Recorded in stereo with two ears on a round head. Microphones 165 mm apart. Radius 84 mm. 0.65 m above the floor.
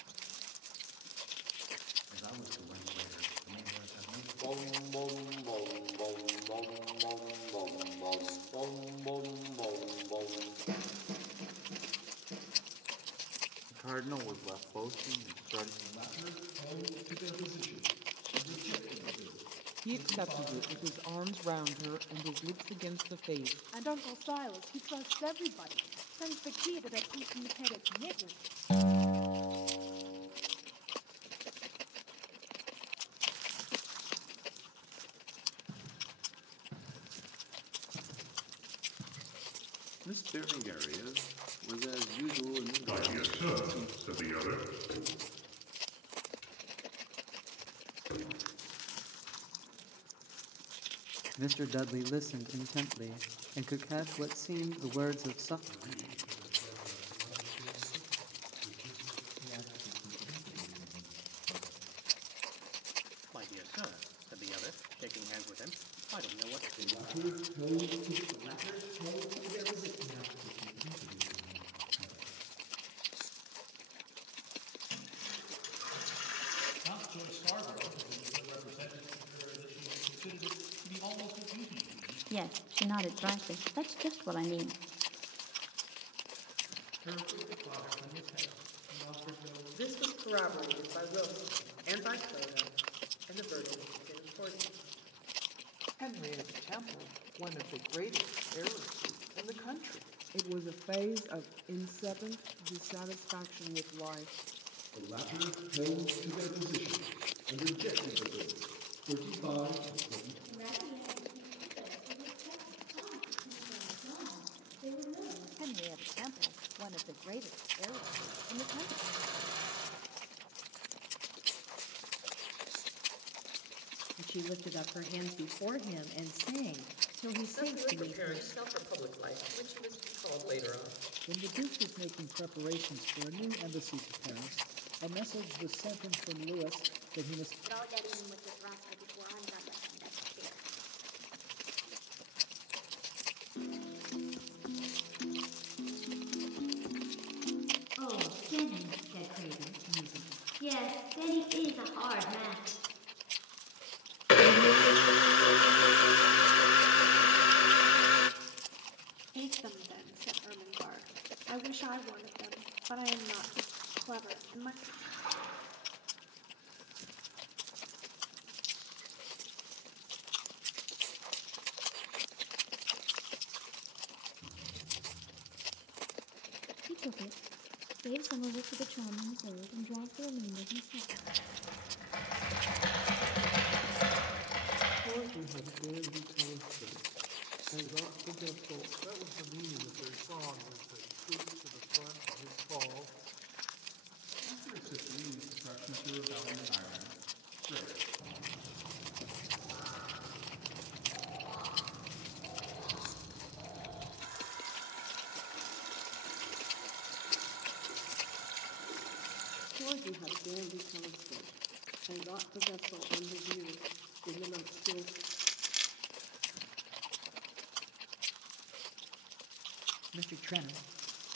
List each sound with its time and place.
2.1 s a man speaking: 80° right, 4 m
4.4 s singing: 20° left (ahead or behind), 2.0 m
10.7 s a snare drum: 50° right (ahead or behind), 4.5 m
13.7 s a man speaking: 10° right (ahead or behind), 1.6 m
15.8 s a man speaking: 40° left (ahead or behind), 5 m
19.9 s a woman speaking: 25° right (ahead or behind), 0.6 m
23.7 s a woman speaking: 5° left (ahead or behind), 1.0 m
28.7 s a guitar: 35° left (ahead or behind), 1.3 m
35.7 s footsteps: 65° right (ahead or behind), 8.5 m; by 39.1 s 50° right (ahead or behind), 7 m
40.0 s a man speaking: 10° left (ahead or behind), 1.0 m
42.9 s a man speaking: 35° right (ahead or behind), 8 m
44.9 s a cupboard door: 65° left (ahead or behind), 3 m
51.4 s a man speaking: 15° right (ahead or behind), 0.8 m
55.7 s a man speaking: 5° left (ahead or behind), 8 m
59.4 s a man speaking: 40° left (ahead or behind), 3.5 m
63.3 s a man speaking: 25° right (ahead or behind), 0.9 m
66.8 s a man speaking: 55° right (ahead or behind), 10 m
68.3 s a man speaking: 40° right (ahead or behind), 8 m
70.0 s a man speaking: 70° right (ahead or behind), 5.5 m
74.9 s a toilet flushing: 70° left (ahead or behind), 1.2 m
76.8 s a man speaking: 35° left (ahead or behind), 5.5 m
82.3 s a woman speaking: 5° right (ahead or behind), 0.9 m
87.0 s a woman speaking: 50° right (ahead or behind), 8.5 m
89.7 s a woman speaking: 60° left (ahead or behind), 3 m
96.0 s a woman speaking: 15° left (ahead or behind), 1.9 m
100.3 s a woman speaking: 10° right (ahead or behind), 0.6 m
105.0 s a man speaking: 25° right (ahead or behind), 7 m
110.5 s a woman speaking: 30° right (ahead or behind), 8 m
115.6 s a woman speaking: 15° right (ahead or behind), 0.9 m
117.9 s keys jangling: 25° right (ahead or behind), 1.5 m
124.2 s a woman speaking: 50° left (ahead or behind), 0.9 m
127.6 s a woman speaking: 70° left (ahead or behind), 2.5 m
131.3 s a man speaking: 50° right (ahead or behind), 0.8 m
137.7 s a woman speaking: 60° right (ahead or behind), 2 m
143.6 s a piano: 60° left (ahead or behind), 0.6 m
148.0 s a woman speaking: 10° left (ahead or behind), 6 m
152.7 s cutlery clinking: 40° left (ahead or behind), 2.0 m
154.3 s a blender: 70° left (ahead or behind), 0.7 m
159.3 s a woman speaking: 25° right (ahead or behind), 1.7 m
164.8 s a splash: 85° right, 5.5 m
168.6 s dripping: 40° left (ahead or behind), 4 m
174.4 s a thud: 15° right (ahead or behind), 9.5 m
176.9 s a woman speaking: 30° left (ahead or behind), 0.8 m
181.1 s typing on a keyboard: 25° left (ahead or behind), 8.5 m
185.0 s a woman speaking: 5° left (ahead or behind), 2 m
189.0 s a man speaking: 20° right (ahead or behind), 2.5 m
194.4 s a man speaking: 40° right (ahead or behind), 4.5 m
198.2 s laughter: 10° left (ahead or behind), 4.5 m
204.2 s a running tap: 55° right (ahead or behind), 1.6 m
209.8 s a woman speaking: 20° left (ahead or behind), 1.3 m
215.2 s crushing: 5° right (ahead or behind), 0.7 m
220.1 s a man speaking: 60° right (ahead or behind), 1.1 m